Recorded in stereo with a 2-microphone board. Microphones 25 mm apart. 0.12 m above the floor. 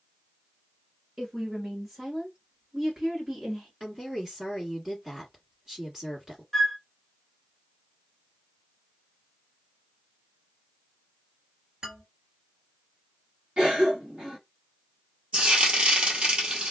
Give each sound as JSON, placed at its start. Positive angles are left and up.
{"t": 1.2, "sound": "a woman speaking", "side_deg": -25, "distance_m": 1.5}
{"t": 3.8, "sound": "a woman speaking", "side_deg": -20, "distance_m": 1.7}
{"t": 6.5, "sound": "a flute", "side_deg": 10, "distance_m": 1.6}
{"t": 11.8, "sound": "a man speaking", "side_deg": -40, "distance_m": 2.5}
{"t": 13.6, "sound": "a cough", "side_deg": -45, "distance_m": 2.5}
{"t": 15.3, "sound": "frying", "side_deg": -45, "distance_m": 1.1}